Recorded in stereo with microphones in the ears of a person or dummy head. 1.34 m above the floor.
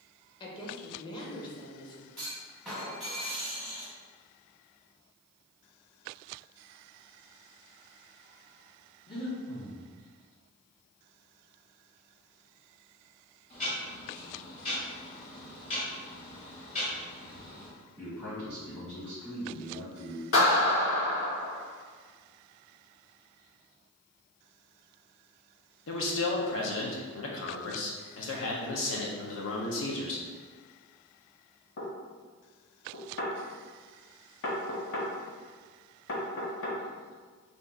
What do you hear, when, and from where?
0.4 s a woman speaking: 25° left (ahead or behind), 0.9 m
2.2 s a clunk: 5° left (ahead or behind), 0.9 m
9.1 s breathing: 65° left (ahead or behind), 1.5 m
13.5 s ticking: 35° left (ahead or behind), 1.5 m
18.0 s a man speaking: 30° left (ahead or behind), 1.5 m
20.3 s a clap: 80° left, 1.5 m
25.9 s a man speaking: 75° left (ahead or behind), 0.7 m
31.8 s knocking: 70° left (ahead or behind), 0.8 m